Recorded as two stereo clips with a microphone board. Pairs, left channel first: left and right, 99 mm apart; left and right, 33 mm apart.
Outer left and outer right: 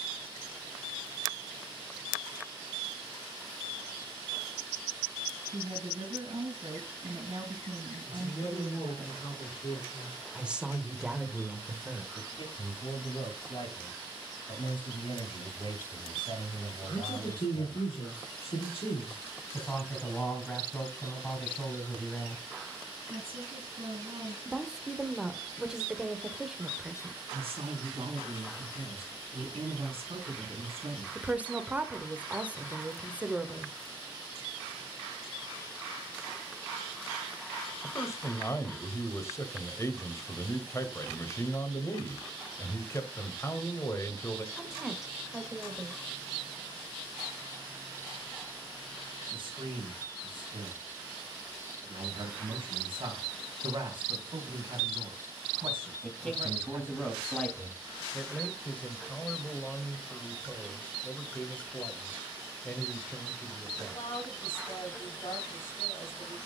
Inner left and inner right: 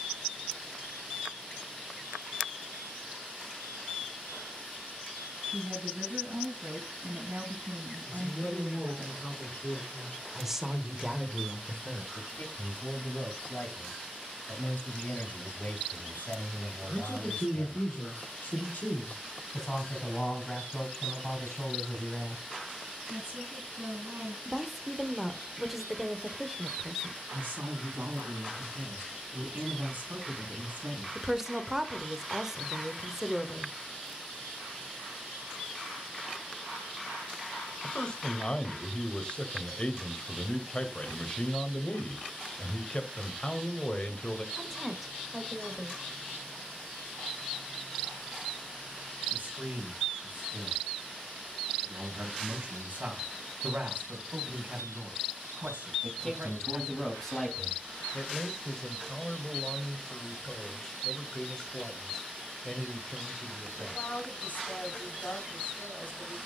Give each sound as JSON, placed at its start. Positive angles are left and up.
{"t": 5.5, "sound": "a woman speaking", "side_deg": -70, "distance_m": 3.0}
{"t": 8.1, "sound": "a man speaking", "side_deg": 55, "distance_m": 4.0}
{"t": 10.3, "sound": "a woman speaking", "side_deg": -10, "distance_m": 1.0}
{"t": 12.1, "sound": "a man speaking", "side_deg": 65, "distance_m": 6.0}
{"t": 16.9, "sound": "a man speaking", "side_deg": 70, "distance_m": 4.0}
{"t": 19.5, "sound": "a man speaking", "side_deg": 15, "distance_m": 2.5}
{"t": 23.1, "sound": "a woman speaking", "side_deg": -70, "distance_m": 4.0}
{"t": 24.4, "sound": "a woman speaking", "side_deg": -5, "distance_m": 0.8}
{"t": 27.3, "sound": "a woman speaking", "side_deg": -75, "distance_m": 4.0}
{"t": 31.1, "sound": "a woman speaking", "side_deg": -15, "distance_m": 0.8}
{"t": 37.8, "sound": "a man speaking", "side_deg": 30, "distance_m": 1.3}
{"t": 44.5, "sound": "a woman speaking", "side_deg": -5, "distance_m": 1.1}
{"t": 49.3, "sound": "a man speaking", "side_deg": -60, "distance_m": 3.0}
{"t": 56.0, "sound": "a man speaking", "side_deg": 10, "distance_m": 1.9}
{"t": 58.1, "sound": "a man speaking", "side_deg": 15, "distance_m": 1.6}
{"t": 63.8, "sound": "a woman speaking", "side_deg": 65, "distance_m": 3.0}